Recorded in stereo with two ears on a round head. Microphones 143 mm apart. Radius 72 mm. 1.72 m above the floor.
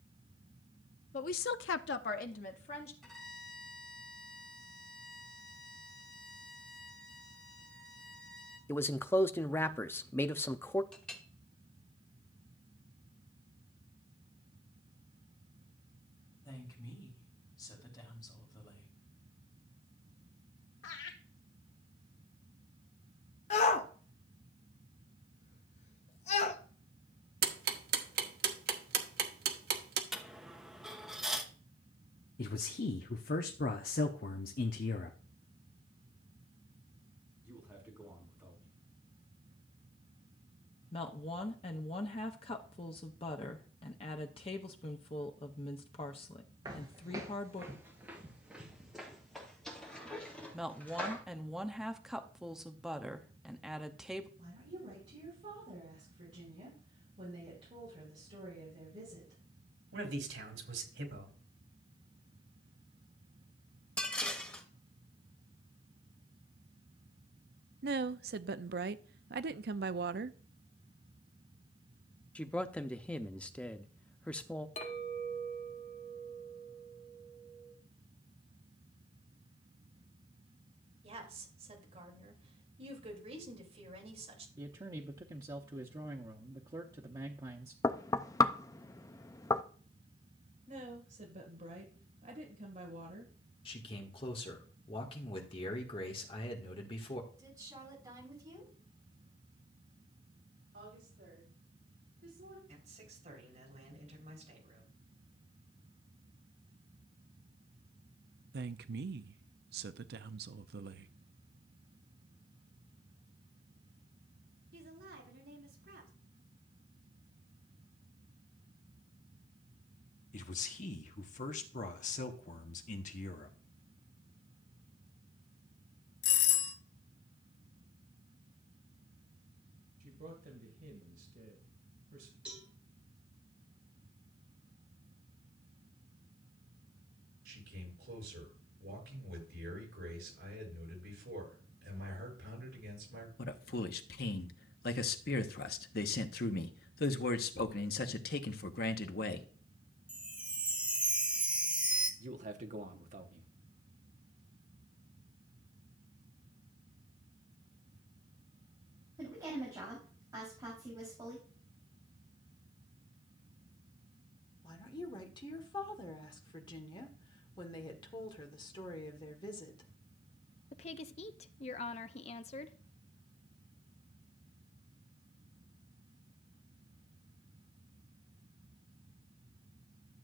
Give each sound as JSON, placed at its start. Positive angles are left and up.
{"t": 1.1, "sound": "a woman speaking", "side_deg": 45, "distance_m": 0.6}
{"t": 3.0, "sound": "a violin", "side_deg": 0, "distance_m": 3.5}
{"t": 8.7, "sound": "a man speaking", "side_deg": 15, "distance_m": 0.6}
{"t": 10.9, "sound": "a clink", "side_deg": 5, "distance_m": 1.2}
{"t": 16.4, "sound": "a woman speaking", "side_deg": 25, "distance_m": 3.5}
{"t": 20.8, "sound": "laughter", "side_deg": 85, "distance_m": 1.6}
{"t": 23.5, "sound": "a shout", "side_deg": 40, "distance_m": 0.6}
{"t": 27.4, "sound": "ticking", "side_deg": -65, "distance_m": 1.1}
{"t": 30.1, "sound": "a dropped coin", "side_deg": 0, "distance_m": 1.0}
{"t": 32.4, "sound": "a man speaking", "side_deg": 60, "distance_m": 0.8}
{"t": 37.4, "sound": "a man speaking", "side_deg": -10, "distance_m": 4.5}
{"t": 40.9, "sound": "a woman speaking", "side_deg": 35, "distance_m": 0.7}
{"t": 46.6, "sound": "footsteps", "side_deg": -25, "distance_m": 2.0}
{"t": 50.5, "sound": "a woman speaking", "side_deg": 0, "distance_m": 0.7}
{"t": 54.4, "sound": "a woman speaking", "side_deg": -35, "distance_m": 7.0}
{"t": 59.9, "sound": "a man speaking", "side_deg": -80, "distance_m": 3.0}
{"t": 64.0, "sound": "dishes clattering", "side_deg": 10, "distance_m": 1.3}
{"t": 67.8, "sound": "a woman speaking", "side_deg": -65, "distance_m": 0.6}
{"t": 72.3, "sound": "a man speaking", "side_deg": 5, "distance_m": 0.7}
{"t": 74.8, "sound": "a clink", "side_deg": 45, "distance_m": 1.5}
{"t": 81.0, "sound": "a woman speaking", "side_deg": -40, "distance_m": 3.0}
{"t": 84.6, "sound": "a man speaking", "side_deg": -25, "distance_m": 0.8}
{"t": 87.8, "sound": "knocking", "side_deg": 20, "distance_m": 0.5}
{"t": 90.7, "sound": "a woman speaking", "side_deg": -50, "distance_m": 2.0}
{"t": 93.7, "sound": "a man speaking", "side_deg": 35, "distance_m": 1.9}
{"t": 97.3, "sound": "a woman speaking", "side_deg": -20, "distance_m": 5.5}
{"t": 100.7, "sound": "a woman speaking", "side_deg": -75, "distance_m": 4.0}
{"t": 102.7, "sound": "a man speaking", "side_deg": -45, "distance_m": 4.0}
{"t": 108.5, "sound": "a woman speaking", "side_deg": -70, "distance_m": 0.5}
{"t": 114.7, "sound": "a woman speaking", "side_deg": -70, "distance_m": 4.0}
{"t": 120.3, "sound": "a man speaking", "side_deg": 50, "distance_m": 1.2}
{"t": 126.2, "sound": "a doorbell", "side_deg": 75, "distance_m": 1.8}
{"t": 130.0, "sound": "a man speaking", "side_deg": -55, "distance_m": 2.0}
{"t": 132.4, "sound": "a cowbell", "side_deg": -5, "distance_m": 6.0}
{"t": 137.4, "sound": "a man speaking", "side_deg": -70, "distance_m": 8.0}
{"t": 143.4, "sound": "a man speaking", "side_deg": 65, "distance_m": 1.0}
{"t": 150.1, "sound": "a chime", "side_deg": -10, "distance_m": 1.3}
{"t": 152.2, "sound": "a man speaking", "side_deg": -50, "distance_m": 1.3}
{"t": 159.2, "sound": "a woman speaking", "side_deg": -20, "distance_m": 4.0}
{"t": 164.6, "sound": "a woman speaking", "side_deg": 30, "distance_m": 1.5}
{"t": 170.7, "sound": "a woman speaking", "side_deg": 40, "distance_m": 0.6}